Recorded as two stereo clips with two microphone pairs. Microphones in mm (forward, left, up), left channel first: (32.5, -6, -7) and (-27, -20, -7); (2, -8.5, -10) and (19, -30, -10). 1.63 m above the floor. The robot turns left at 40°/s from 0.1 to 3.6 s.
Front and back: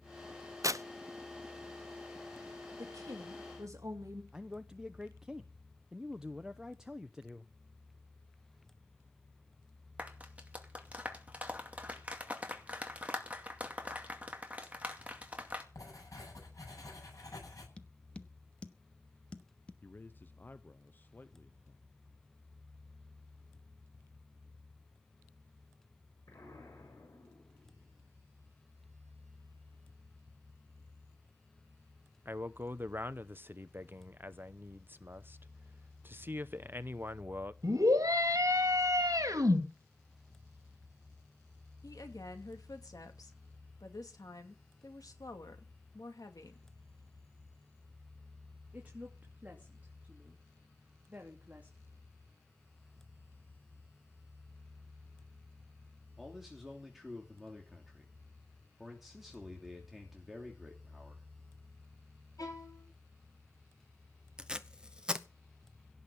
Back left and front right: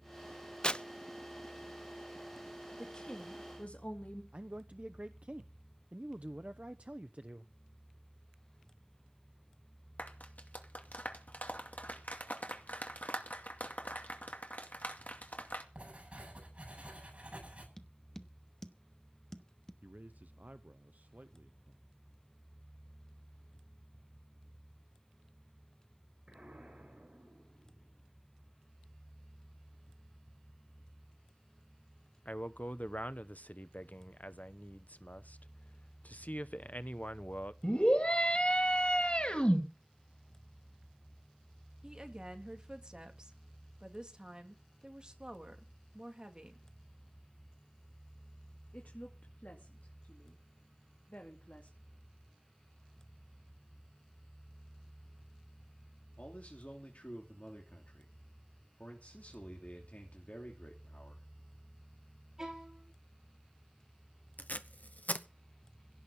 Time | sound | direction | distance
0.6 | tearing paper | 170° right | 0.5 m
2.8 | a woman speaking | 160° right | 2.5 m
4.3 | a man speaking | 85° right | 0.8 m
10.0 | a clap | 125° left | 2.5 m
15.8 | writing | 10° right | 8.5 m
17.8 | tapping | 70° left | 1.1 m
19.8 | a man speaking | 45° right | 0.8 m
26.3 | an explosion | straight ahead | 9 m
32.2 | a man speaking | 140° left | 0.8 m
37.6 | a scream | straight behind | 3 m
41.8 | a woman speaking | 10° left | 2.5 m
48.7 | a woman speaking | 130° left | 2.5 m
56.2 | a man speaking | 110° left | 3 m
62.4 | a violin | 20° left | 4.5 m
64.4 | tape being pulled | 120° left | 1.0 m